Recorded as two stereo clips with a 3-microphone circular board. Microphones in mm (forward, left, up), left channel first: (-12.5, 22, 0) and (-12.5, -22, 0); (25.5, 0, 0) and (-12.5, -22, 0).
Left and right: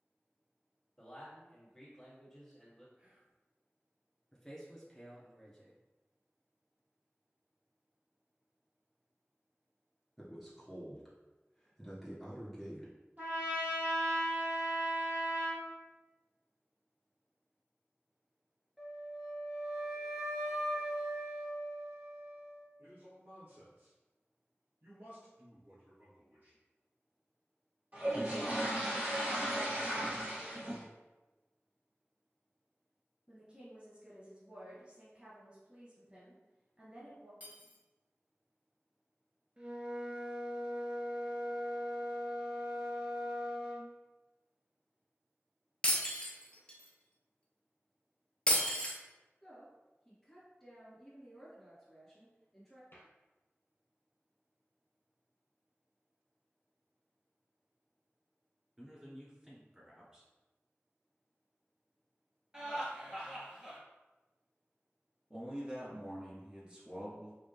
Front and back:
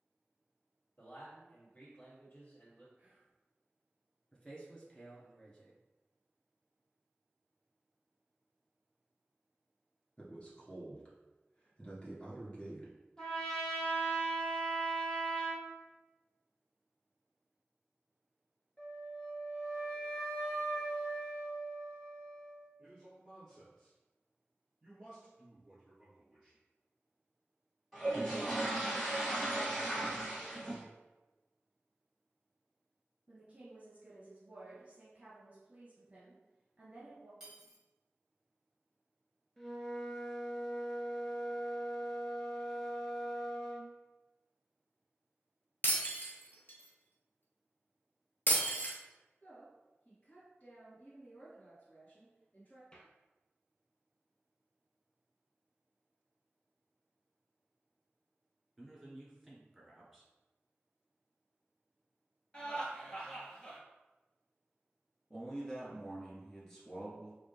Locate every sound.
1.0 s a man speaking: 10° left, 2.0 m
3.0 s whispering: 130° right, 1.4 m
4.3 s a man speaking: 10° left, 1.2 m
10.2 s a man speaking: 5° right, 1.4 m
13.2 s a trumpet: 45° right, 1.3 m
18.8 s a flute: 15° right, 1.2 m
22.8 s a man speaking: 85° right, 1.7 m
27.9 s a toilet flushing: 65° right, 1.9 m
33.3 s a woman speaking: 135° right, 1.5 m
37.4 s cutlery clinking: 80° right, 1.0 m
39.6 s a flute: 45° right, 0.6 m
45.8 s breaking glass: 30° left, 0.9 m
49.4 s a woman speaking: 10° left, 1.8 m
52.9 s a cupboard door: 90° left, 1.7 m
58.8 s a man speaking: 60° right, 1.2 m
62.5 s laughter: 30° right, 1.3 m
65.3 s a man speaking: 40° right, 1.3 m